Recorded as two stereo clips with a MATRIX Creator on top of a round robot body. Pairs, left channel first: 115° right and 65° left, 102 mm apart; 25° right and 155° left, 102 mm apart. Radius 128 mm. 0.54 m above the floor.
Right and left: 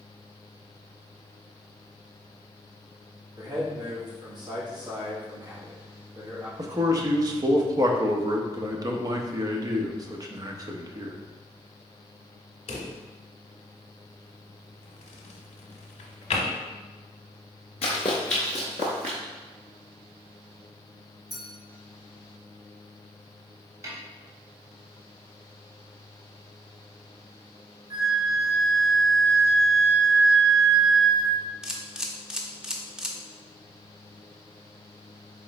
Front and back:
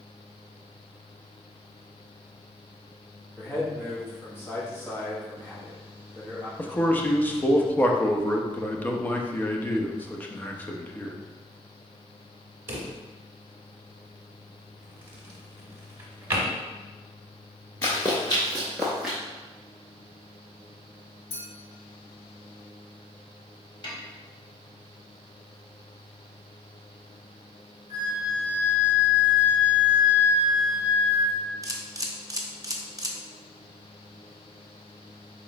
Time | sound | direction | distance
3.4 | a man speaking | 35° left | 1.8 m
6.6 | a man speaking | 40° left | 0.8 m
12.7 | a drawer | 135° right | 0.7 m
17.8 | running footsteps | 85° right | 0.7 m
21.3 | a clink | 5° right | 2.0 m
23.8 | a snare drum | 10° left | 1.5 m
27.9 | a flute | 115° left | 0.8 m
31.6 | a camera shutter | 145° left | 0.8 m